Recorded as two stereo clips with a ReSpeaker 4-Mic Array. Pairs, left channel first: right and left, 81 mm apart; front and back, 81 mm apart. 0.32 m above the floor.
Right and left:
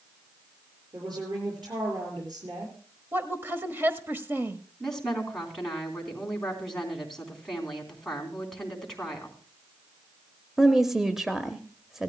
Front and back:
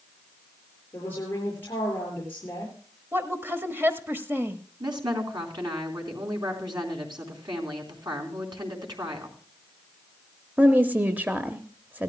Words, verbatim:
There was a ring of tar round its neck. What will Cousin Hesper say? Miss Meadowcroft and I were the only representatives of the family at the farm who attended the trial. Let me see you try, said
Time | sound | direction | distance
0.9 | a woman speaking | 65° left | 5.5 m
3.1 | a woman speaking | 135° left | 1.2 m
4.8 | a woman speaking | 175° right | 3.5 m
10.6 | a woman speaking | 165° left | 0.9 m